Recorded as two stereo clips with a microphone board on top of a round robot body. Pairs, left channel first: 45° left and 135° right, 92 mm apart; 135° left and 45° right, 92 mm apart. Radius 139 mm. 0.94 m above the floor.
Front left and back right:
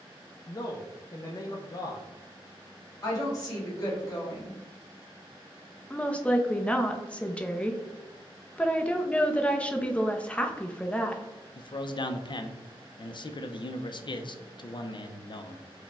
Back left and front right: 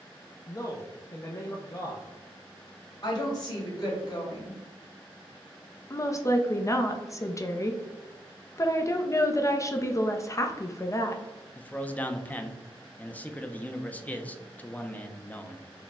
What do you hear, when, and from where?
0.5 s a man speaking: 85° left, 0.6 m
3.0 s a woman speaking: 95° left, 1.7 m
5.9 s a woman speaking: 110° left, 0.6 m
11.6 s a man speaking: 65° left, 0.5 m